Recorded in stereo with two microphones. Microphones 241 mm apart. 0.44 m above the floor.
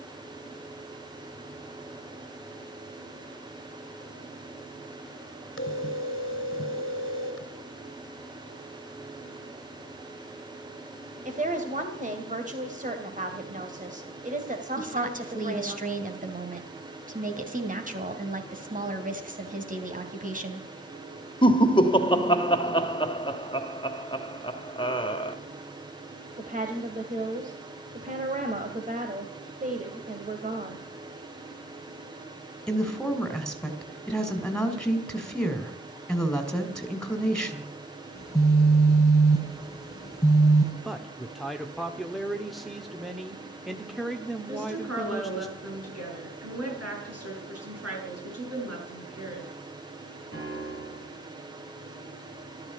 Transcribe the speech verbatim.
If there is one thing virtually certain about hypnosis, it is that some He sought to flee the strain of the moment, to make it seem natural and like the smaller risks of his daily occupation. The pageant of the hills, the panorama of the battle, faded and were gone. In the former aspect, it has an analogy to fear, and the latter to inclination. But the tide of popularity seized many and carried them wide of the Carlos left them together and went back to search for some trifles which had been left in the period.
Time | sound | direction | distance
5.6 | a phone ringing | 55° left (ahead or behind) | 3.5 m
11.2 | a woman speaking | 30° right (ahead or behind) | 2.5 m
14.8 | a woman speaking | 35° right (ahead or behind) | 2.5 m
21.4 | laughter | 20° left (ahead or behind) | 1.3 m
26.4 | a woman speaking | 35° right (ahead or behind) | 1.7 m
32.7 | a woman speaking | 5° left (ahead or behind) | 2.5 m
38.1 | a phone buzzing | 15° left (ahead or behind) | 2.5 m
40.9 | a man speaking | centre (ahead or behind) | 1.0 m
44.5 | a woman speaking | 80° right | 6.5 m
50.3 | a piano | 65° right (ahead or behind) | 9.5 m